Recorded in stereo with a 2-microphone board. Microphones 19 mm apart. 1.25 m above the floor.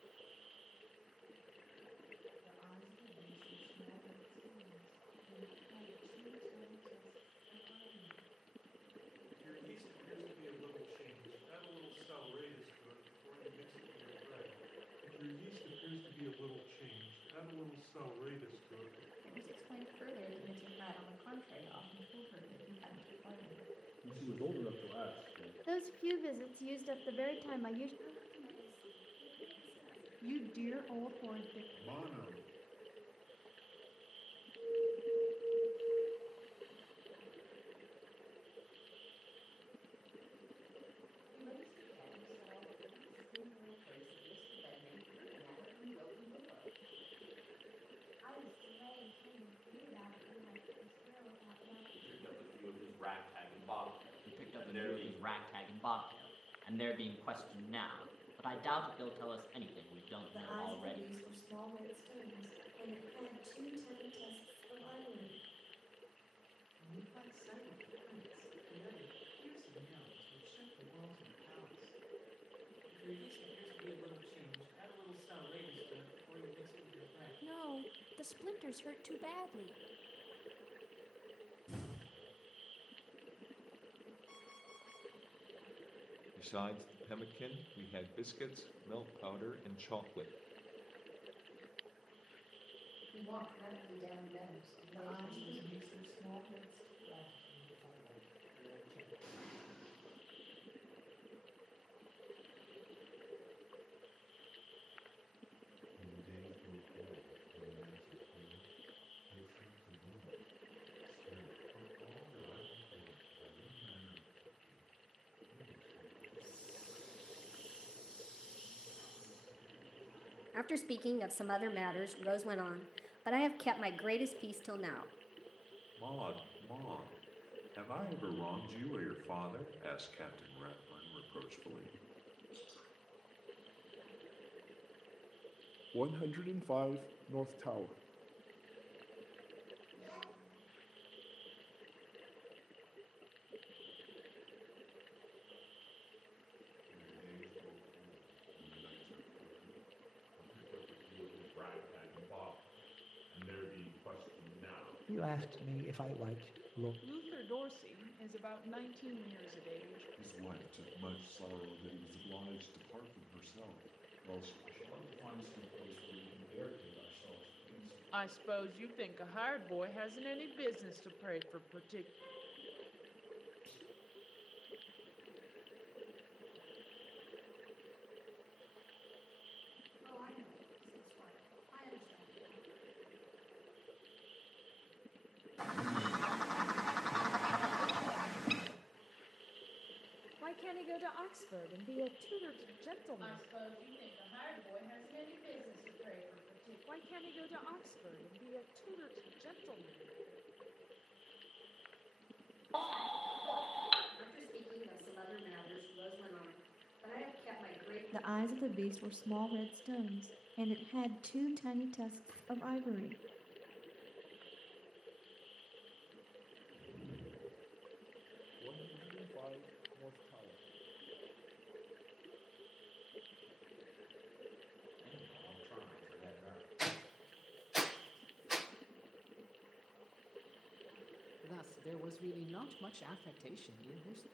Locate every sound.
2.4 s a woman speaking: 65° left (ahead or behind), 7 m
9.3 s a man speaking: 15° left (ahead or behind), 5 m
15.0 s a man speaking: 85° left, 2.5 m
19.2 s a woman speaking: 30° right (ahead or behind), 2.5 m
24.0 s a man speaking: 70° left (ahead or behind), 1.5 m
25.7 s a woman speaking: 70° left (ahead or behind), 0.7 m
28.0 s a woman speaking: 15° right (ahead or behind), 5 m
30.2 s a woman speaking: 80° left, 1.4 m
31.7 s a man speaking: 5° left (ahead or behind), 3 m
34.6 s an alarm: 35° left (ahead or behind), 3.5 m
41.3 s a woman speaking: 85° left, 7 m
48.2 s a woman speaking: 70° left (ahead or behind), 6.5 m
51.9 s a man speaking: 15° left (ahead or behind), 4.5 m
54.3 s a man speaking: 60° left (ahead or behind), 1.7 m
60.3 s a woman speaking: 5° right (ahead or behind), 5.5 m
66.8 s a woman speaking: 45° left (ahead or behind), 4 m
72.9 s a man speaking: 5° left (ahead or behind), 4 m
77.4 s a woman speaking: 20° left (ahead or behind), 0.5 m
81.7 s an explosion: 10° left (ahead or behind), 2.0 m
84.3 s an alarm clock: 55° left (ahead or behind), 8.5 m
86.4 s a man speaking: 75° left (ahead or behind), 0.9 m
93.1 s a woman speaking: 5° left (ahead or behind), 3.5 m
94.9 s a woman speaking: 85° left, 6.5 m
97.0 s a man speaking: 25° left (ahead or behind), 5 m
99.2 s an explosion: 60° left (ahead or behind), 5 m
106.0 s a man speaking: 90° left, 5.5 m
111.7 s a man speaking: 80° left, 3.5 m
116.2 s a hiss: 65° left (ahead or behind), 2 m
120.5 s a woman speaking: 20° right (ahead or behind), 0.7 m
126.0 s a man speaking: 15° right (ahead or behind), 1.7 m
132.5 s dripping: 65° left (ahead or behind), 6 m
135.9 s a man speaking: 20° right (ahead or behind), 0.6 m
139.9 s a child speaking: 55° left (ahead or behind), 8.5 m
146.9 s a man speaking: 35° right (ahead or behind), 2 m
150.4 s a man speaking: 80° left, 6 m
155.1 s a man speaking: 40° left (ahead or behind), 0.7 m
157.0 s a woman speaking: 60° left (ahead or behind), 1.0 m
160.2 s a man speaking: 80° left, 1.8 m
164.6 s a man speaking: 60° left (ahead or behind), 6 m
168.1 s a woman speaking: 35° left (ahead or behind), 0.6 m
172.2 s a flute: 35° left (ahead or behind), 4.5 m
173.7 s a clunk: 70° left (ahead or behind), 1.5 m
180.0 s a woman speaking: 80° left, 4 m
185.6 s a bird: 5° right (ahead or behind), 0.7 m
190.4 s a woman speaking: 35° left (ahead or behind), 0.5 m
193.2 s a woman speaking: 65° left (ahead or behind), 7 m
196.9 s a woman speaking: 45° left (ahead or behind), 0.7 m
202.7 s a baby crying: 10° right (ahead or behind), 1.2 m
204.2 s a woman speaking: 80° left, 5 m
208.1 s a woman speaking: 75° right (ahead or behind), 0.8 m
212.3 s snoring: 75° left (ahead or behind), 4 m
216.7 s a whoosh: 70° left (ahead or behind), 1.1 m
218.6 s a man speaking: 25° left (ahead or behind), 1.4 m
225.0 s a man speaking: 50° left (ahead or behind), 2.5 m
226.8 s a whoosh: 25° right (ahead or behind), 0.8 m
231.4 s a man speaking: 30° left (ahead or behind), 1.0 m